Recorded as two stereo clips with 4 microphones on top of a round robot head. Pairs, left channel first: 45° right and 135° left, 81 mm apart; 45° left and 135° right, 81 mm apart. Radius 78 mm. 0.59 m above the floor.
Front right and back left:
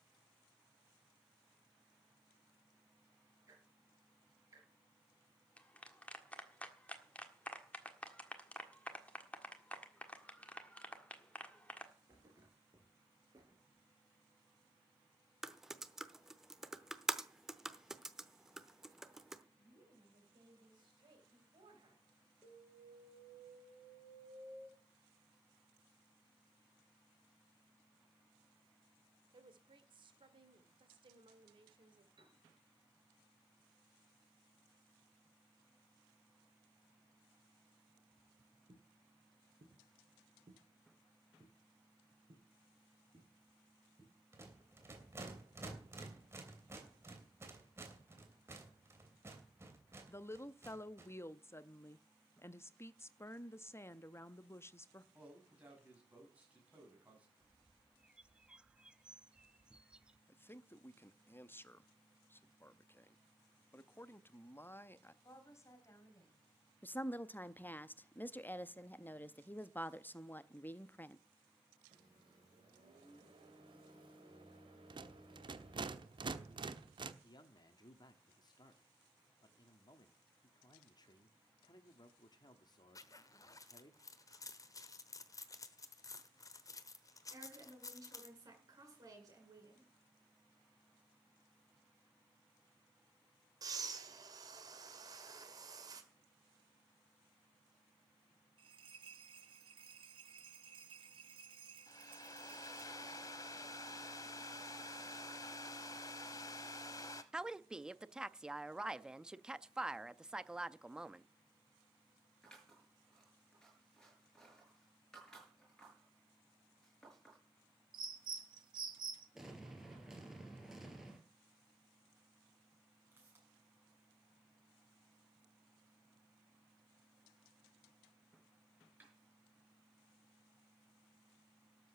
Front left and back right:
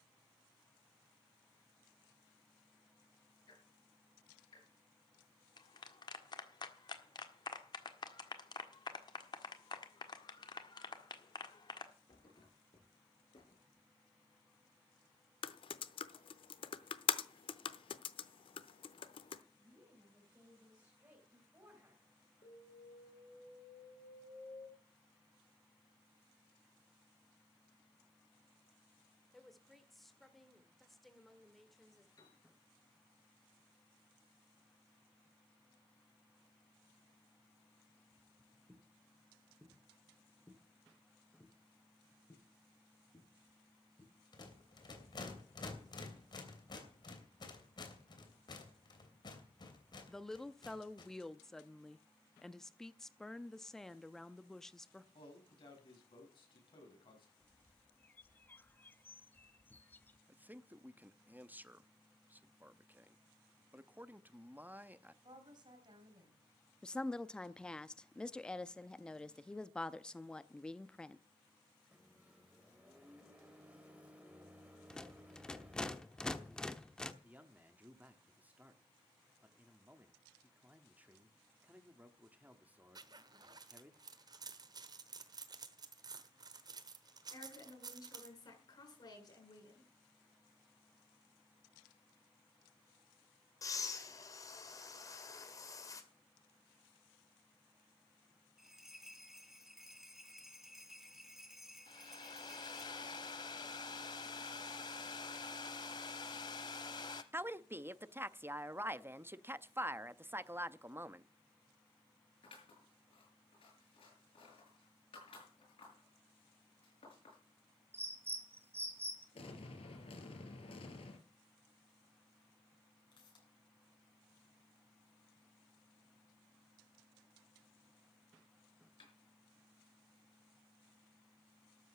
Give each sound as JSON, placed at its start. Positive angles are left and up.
{"t": 3.5, "sound": "ticking", "azimuth_deg": 80, "distance_m": 4.5}
{"t": 5.6, "sound": "a clap", "azimuth_deg": 30, "distance_m": 1.6}
{"t": 12.1, "sound": "a thud", "azimuth_deg": 80, "distance_m": 3.5}
{"t": 15.4, "sound": "typing on a keyboard", "azimuth_deg": 50, "distance_m": 0.8}
{"t": 19.5, "sound": "a woman speaking", "azimuth_deg": 165, "distance_m": 4.0}
{"t": 22.4, "sound": "an alarm", "azimuth_deg": 60, "distance_m": 7.0}
{"t": 29.3, "sound": "a woman speaking", "azimuth_deg": 135, "distance_m": 1.9}
{"t": 32.2, "sound": "a piano", "azimuth_deg": 95, "distance_m": 4.5}
{"t": 38.1, "sound": "footsteps", "azimuth_deg": 170, "distance_m": 3.5}
{"t": 44.3, "sound": "a rattle", "azimuth_deg": 75, "distance_m": 3.0}
{"t": 50.1, "sound": "a woman speaking", "azimuth_deg": -35, "distance_m": 0.6}
{"t": 55.1, "sound": "a man speaking", "azimuth_deg": 60, "distance_m": 6.5}
{"t": 57.4, "sound": "a bird", "azimuth_deg": 75, "distance_m": 0.6}
{"t": 60.3, "sound": "a man speaking", "azimuth_deg": -85, "distance_m": 0.8}
{"t": 65.2, "sound": "a woman speaking", "azimuth_deg": -100, "distance_m": 3.5}
{"t": 66.8, "sound": "a woman speaking", "azimuth_deg": -20, "distance_m": 0.6}
{"t": 71.9, "sound": "a microwave", "azimuth_deg": 150, "distance_m": 2.5}
{"t": 74.9, "sound": "a rattle", "azimuth_deg": 125, "distance_m": 1.1}
{"t": 77.2, "sound": "a man speaking", "azimuth_deg": -65, "distance_m": 1.1}
{"t": 83.0, "sound": "a zipper", "azimuth_deg": -95, "distance_m": 1.1}
{"t": 87.3, "sound": "a woman speaking", "azimuth_deg": 85, "distance_m": 8.0}
{"t": 93.6, "sound": "breathing", "azimuth_deg": 95, "distance_m": 2.0}
{"t": 98.6, "sound": "a bell", "azimuth_deg": 140, "distance_m": 1.3}
{"t": 101.9, "sound": "a hair dryer", "azimuth_deg": 5, "distance_m": 0.5}
{"t": 107.3, "sound": "a woman speaking", "azimuth_deg": -155, "distance_m": 0.6}
{"t": 112.4, "sound": "scissors", "azimuth_deg": 40, "distance_m": 7.0}
{"t": 117.9, "sound": "a bird", "azimuth_deg": 160, "distance_m": 2.5}
{"t": 119.3, "sound": "an explosion", "azimuth_deg": 50, "distance_m": 2.5}
{"t": 123.1, "sound": "a pop", "azimuth_deg": 70, "distance_m": 7.5}
{"t": 129.0, "sound": "a snare drum", "azimuth_deg": 65, "distance_m": 4.5}